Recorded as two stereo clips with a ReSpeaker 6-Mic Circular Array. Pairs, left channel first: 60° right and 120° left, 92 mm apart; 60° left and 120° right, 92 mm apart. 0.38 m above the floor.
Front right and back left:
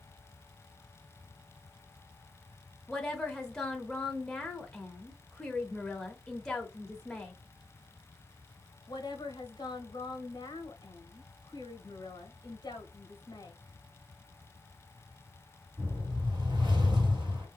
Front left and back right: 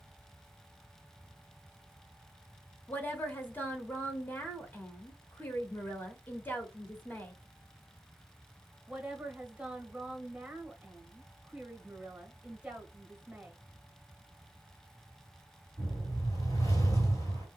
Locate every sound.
2.9 s a woman speaking: 15° left, 1.1 m
8.9 s a woman speaking: 45° right, 1.4 m
15.8 s a whoosh: 100° left, 2.5 m